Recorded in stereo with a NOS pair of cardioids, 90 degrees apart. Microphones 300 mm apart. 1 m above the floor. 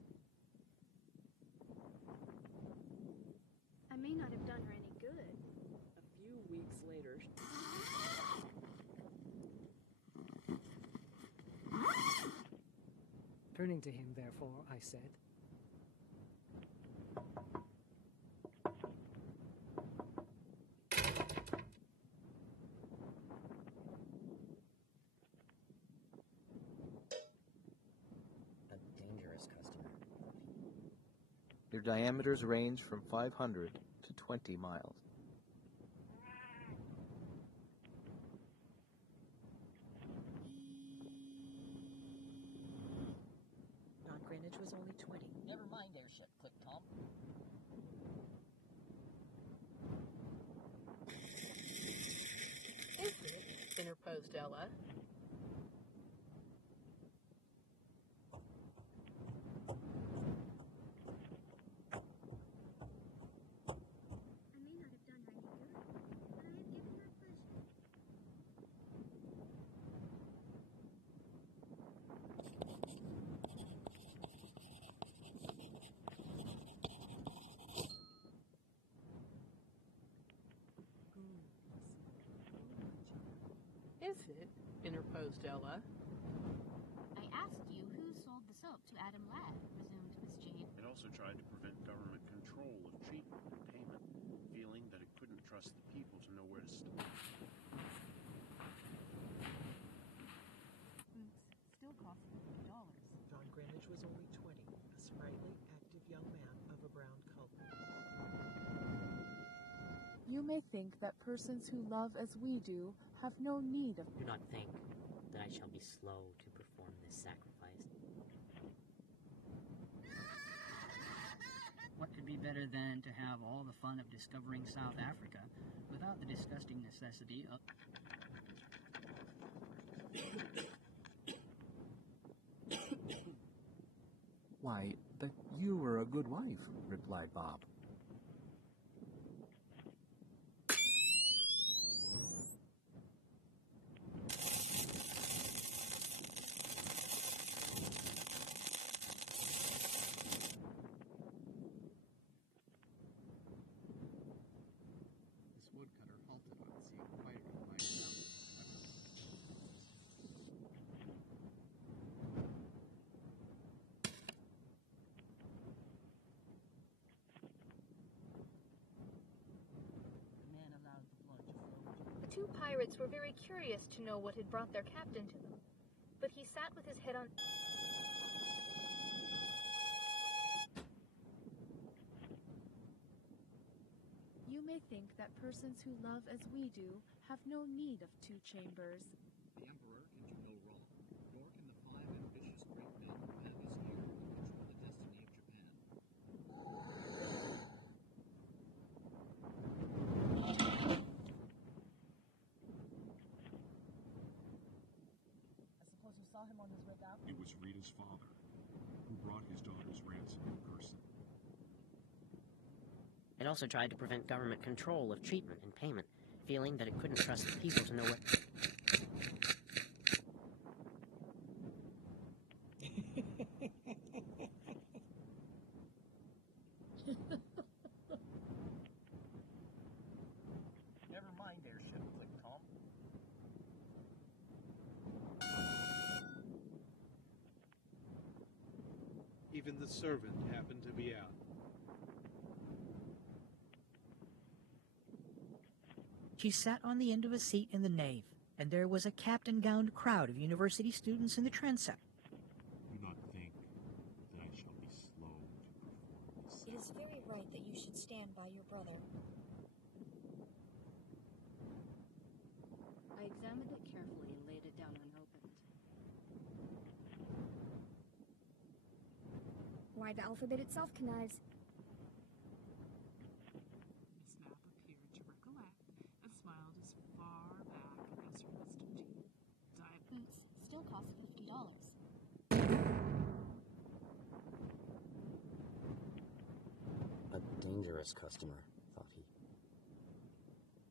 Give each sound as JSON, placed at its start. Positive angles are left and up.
{"t": 3.9, "sound": "a woman speaking", "azimuth_deg": 55}
{"t": 6.0, "sound": "a woman speaking", "azimuth_deg": -35}
{"t": 7.4, "sound": "a zipper", "azimuth_deg": 45}
{"t": 13.6, "sound": "a man speaking", "azimuth_deg": 30}
{"t": 17.2, "sound": "knocking", "azimuth_deg": -5}
{"t": 20.9, "sound": "a door slam", "azimuth_deg": -30}
{"t": 27.1, "sound": "a cowbell", "azimuth_deg": -30}
{"t": 28.7, "sound": "a man speaking", "azimuth_deg": 30}
{"t": 31.7, "sound": "a man speaking", "azimuth_deg": 15}
{"t": 36.1, "sound": "a cat meowing", "azimuth_deg": 30}
{"t": 40.4, "sound": "a phone buzzing", "azimuth_deg": -25}
{"t": 44.1, "sound": "a woman speaking", "azimuth_deg": -40}
{"t": 45.5, "sound": "a man speaking", "azimuth_deg": 15}
{"t": 51.1, "sound": "dishes clattering", "azimuth_deg": -25}
{"t": 53.0, "sound": "a woman speaking", "azimuth_deg": -5}
{"t": 58.3, "sound": "running footsteps", "azimuth_deg": -20}
{"t": 64.5, "sound": "a woman speaking", "azimuth_deg": 35}
{"t": 72.4, "sound": "writing", "azimuth_deg": -25}
{"t": 77.9, "sound": "a bell", "azimuth_deg": -60}
{"t": 81.0, "sound": "a woman speaking", "azimuth_deg": -45}
{"t": 84.0, "sound": "a woman speaking", "azimuth_deg": -5}
{"t": 87.2, "sound": "a woman speaking", "azimuth_deg": 60}
{"t": 90.8, "sound": "a man speaking", "azimuth_deg": -55}
{"t": 97.0, "sound": "footsteps", "azimuth_deg": 60}
{"t": 101.1, "sound": "a woman speaking", "azimuth_deg": 5}
{"t": 103.3, "sound": "a woman speaking", "azimuth_deg": -65}
{"t": 107.6, "sound": "a trumpet", "azimuth_deg": -60}
{"t": 110.3, "sound": "a woman speaking", "azimuth_deg": -10}
{"t": 114.2, "sound": "a man speaking", "azimuth_deg": 40}
{"t": 120.0, "sound": "crying", "azimuth_deg": -45}
{"t": 122.0, "sound": "a man speaking", "azimuth_deg": -45}
{"t": 127.7, "sound": "a rattle", "azimuth_deg": 45}
{"t": 130.1, "sound": "a cough", "azimuth_deg": -25}
{"t": 134.6, "sound": "a man speaking", "azimuth_deg": -10}
{"t": 140.7, "sound": "a camera shutter", "azimuth_deg": -5}
{"t": 144.3, "sound": "frying", "azimuth_deg": -25}
{"t": 155.6, "sound": "a man speaking", "azimuth_deg": -40}
{"t": 157.8, "sound": "a chime", "azimuth_deg": 15}
{"t": 164.0, "sound": "crushing", "azimuth_deg": -40}
{"t": 170.4, "sound": "a woman speaking", "azimuth_deg": 55}
{"t": 172.2, "sound": "a woman speaking", "azimuth_deg": 5}
{"t": 177.4, "sound": "a violin", "azimuth_deg": -20}
{"t": 180.8, "sound": "a drawer", "azimuth_deg": 0}
{"t": 184.5, "sound": "a woman speaking", "azimuth_deg": 45}
{"t": 189.6, "sound": "a man speaking", "azimuth_deg": -30}
{"t": 196.5, "sound": "a whoosh", "azimuth_deg": 15}
{"t": 200.4, "sound": "a drawer", "azimuth_deg": -20}
{"t": 205.8, "sound": "a woman speaking", "azimuth_deg": -15}
{"t": 207.3, "sound": "a man speaking", "azimuth_deg": -45}
{"t": 213.4, "sound": "a man speaking", "azimuth_deg": 45}
{"t": 217.2, "sound": "crumpling", "azimuth_deg": -60}
{"t": 222.8, "sound": "a giggle", "azimuth_deg": -25}
{"t": 227.0, "sound": "a giggle", "azimuth_deg": -40}
{"t": 231.1, "sound": "a man speaking", "azimuth_deg": 10}
{"t": 235.4, "sound": "an alarm", "azimuth_deg": 35}
{"t": 239.5, "sound": "a man speaking", "azimuth_deg": 35}
{"t": 246.4, "sound": "a man speaking", "azimuth_deg": -50}
{"t": 252.9, "sound": "a man speaking", "azimuth_deg": 30}
{"t": 256.7, "sound": "a woman speaking", "azimuth_deg": -20}
{"t": 263.2, "sound": "a woman speaking", "azimuth_deg": 55}
{"t": 270.0, "sound": "a woman speaking", "azimuth_deg": -40}
{"t": 274.2, "sound": "a woman speaking", "azimuth_deg": -65}
{"t": 280.1, "sound": "a woman speaking", "azimuth_deg": -20}
{"t": 282.5, "sound": "an explosion", "azimuth_deg": -30}
{"t": 287.3, "sound": "a man speaking", "azimuth_deg": 15}